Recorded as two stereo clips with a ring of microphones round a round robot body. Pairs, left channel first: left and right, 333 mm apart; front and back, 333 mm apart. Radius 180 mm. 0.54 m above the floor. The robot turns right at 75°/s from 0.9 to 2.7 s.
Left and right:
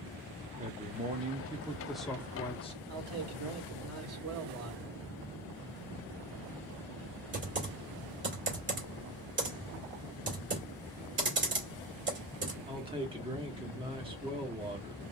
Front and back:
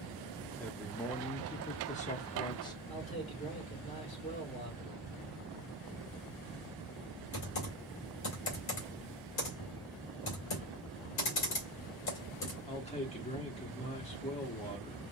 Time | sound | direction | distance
0.6 | a man speaking | 80° right | 0.7 m
2.9 | a man speaking | 65° right | 1.8 m
7.3 | typing on a keyboard | 35° right | 2.5 m
12.7 | a man speaking | 40° right | 1.2 m